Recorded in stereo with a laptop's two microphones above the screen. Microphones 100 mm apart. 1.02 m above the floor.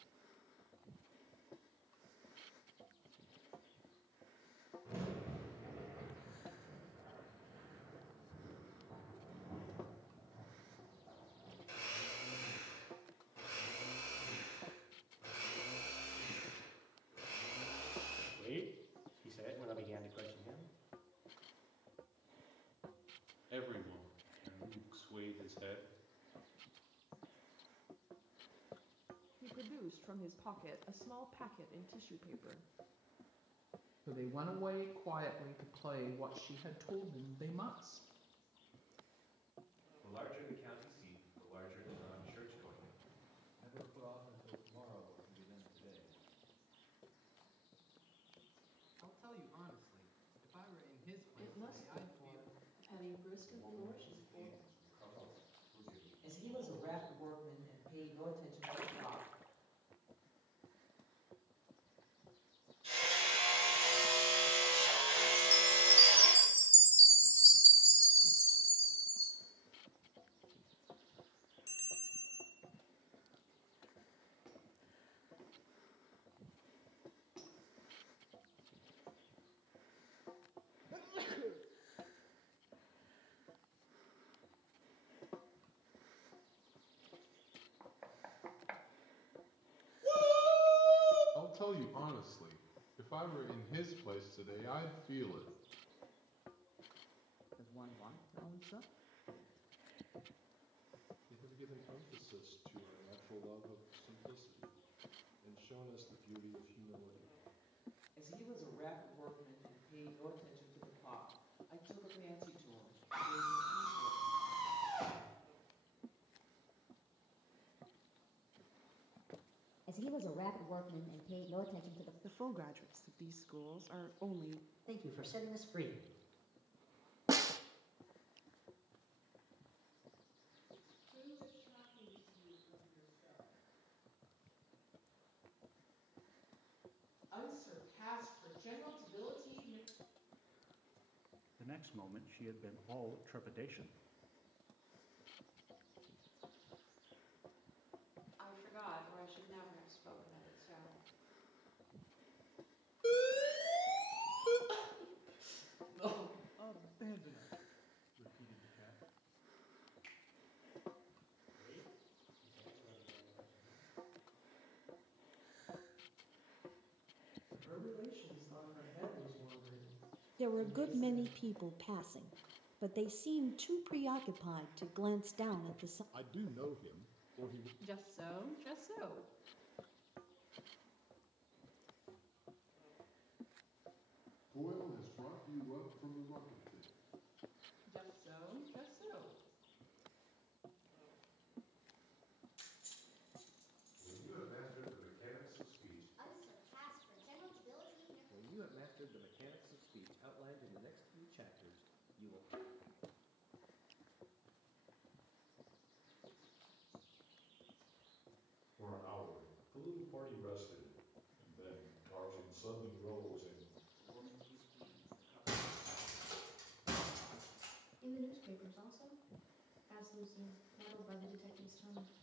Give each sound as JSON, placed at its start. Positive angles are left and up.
{"t": 4.8, "sound": "a crack", "side_deg": -30, "distance_m": 3.0}
{"t": 11.6, "sound": "a blender", "side_deg": 30, "distance_m": 3.5}
{"t": 18.4, "sound": "a man speaking", "side_deg": 5, "distance_m": 2.0}
{"t": 23.5, "sound": "a man speaking", "side_deg": -75, "distance_m": 1.7}
{"t": 29.4, "sound": "a woman speaking", "side_deg": -20, "distance_m": 0.5}
{"t": 34.1, "sound": "a woman speaking", "side_deg": -35, "distance_m": 1.0}
{"t": 40.0, "sound": "a man speaking", "side_deg": -10, "distance_m": 5.0}
{"t": 41.8, "sound": "a crack", "side_deg": -80, "distance_m": 3.5}
{"t": 43.6, "sound": "a man speaking", "side_deg": -90, "distance_m": 5.0}
{"t": 49.0, "sound": "a man speaking", "side_deg": -20, "distance_m": 3.0}
{"t": 51.4, "sound": "a woman speaking", "side_deg": 20, "distance_m": 2.5}
{"t": 53.5, "sound": "a man speaking", "side_deg": -25, "distance_m": 5.5}
{"t": 56.2, "sound": "a woman speaking", "side_deg": -35, "distance_m": 5.5}
{"t": 58.6, "sound": "a splash", "side_deg": -20, "distance_m": 0.6}
{"t": 62.8, "sound": "hammering", "side_deg": -80, "distance_m": 4.5}
{"t": 65.3, "sound": "a chime", "side_deg": 20, "distance_m": 1.0}
{"t": 71.7, "sound": "a bell", "side_deg": 35, "distance_m": 1.0}
{"t": 74.5, "sound": "a squeak", "side_deg": -5, "distance_m": 1.9}
{"t": 80.9, "sound": "a sneeze", "side_deg": -55, "distance_m": 0.9}
{"t": 87.8, "sound": "knocking", "side_deg": -10, "distance_m": 0.5}
{"t": 90.0, "sound": "a shout", "side_deg": -80, "distance_m": 2.0}
{"t": 91.3, "sound": "a man speaking", "side_deg": 40, "distance_m": 1.1}
{"t": 97.6, "sound": "a man speaking", "side_deg": 40, "distance_m": 1.0}
{"t": 101.3, "sound": "a man speaking", "side_deg": -70, "distance_m": 2.0}
{"t": 108.2, "sound": "a woman speaking", "side_deg": 15, "distance_m": 2.0}
{"t": 113.1, "sound": "a scream", "side_deg": -5, "distance_m": 1.5}
{"t": 119.9, "sound": "a woman speaking", "side_deg": 70, "distance_m": 0.8}
{"t": 122.2, "sound": "a woman speaking", "side_deg": -25, "distance_m": 0.5}
{"t": 124.9, "sound": "a man speaking", "side_deg": -55, "distance_m": 2.5}
{"t": 127.3, "sound": "a snare drum", "side_deg": -35, "distance_m": 0.6}
{"t": 131.1, "sound": "a woman speaking", "side_deg": 15, "distance_m": 6.0}
{"t": 137.3, "sound": "a woman speaking", "side_deg": 35, "distance_m": 5.5}
{"t": 139.9, "sound": "a pop", "side_deg": 55, "distance_m": 0.9}
{"t": 141.6, "sound": "a man speaking", "side_deg": -25, "distance_m": 1.0}
{"t": 148.4, "sound": "a woman speaking", "side_deg": 15, "distance_m": 2.5}
{"t": 153.0, "sound": "an alarm", "side_deg": 60, "distance_m": 1.2}
{"t": 154.7, "sound": "crying", "side_deg": -80, "distance_m": 2.0}
{"t": 156.6, "sound": "a man speaking", "side_deg": 40, "distance_m": 1.1}
{"t": 160.0, "sound": "a finger snap", "side_deg": 10, "distance_m": 2.5}
{"t": 161.6, "sound": "a man speaking", "side_deg": -10, "distance_m": 7.5}
{"t": 167.5, "sound": "a woman speaking", "side_deg": -75, "distance_m": 6.0}
{"t": 170.4, "sound": "a woman speaking", "side_deg": -75, "distance_m": 0.6}
{"t": 176.1, "sound": "a man speaking", "side_deg": -60, "distance_m": 0.7}
{"t": 177.8, "sound": "a woman speaking", "side_deg": -5, "distance_m": 1.7}
{"t": 184.5, "sound": "a man speaking", "side_deg": 75, "distance_m": 2.0}
{"t": 187.9, "sound": "a woman speaking", "side_deg": -45, "distance_m": 1.6}
{"t": 192.6, "sound": "keys jangling", "side_deg": 75, "distance_m": 1.7}
{"t": 194.0, "sound": "a man speaking", "side_deg": 55, "distance_m": 7.0}
{"t": 196.2, "sound": "a woman speaking", "side_deg": -55, "distance_m": 4.0}
{"t": 198.3, "sound": "a man speaking", "side_deg": -60, "distance_m": 1.0}
{"t": 202.5, "sound": "a thud", "side_deg": 70, "distance_m": 1.6}
{"t": 208.8, "sound": "a man speaking", "side_deg": 30, "distance_m": 5.0}
{"t": 214.0, "sound": "a man speaking", "side_deg": -45, "distance_m": 5.0}
{"t": 215.5, "sound": "breaking glass", "side_deg": -40, "distance_m": 3.0}
{"t": 218.0, "sound": "a woman speaking", "side_deg": -20, "distance_m": 4.0}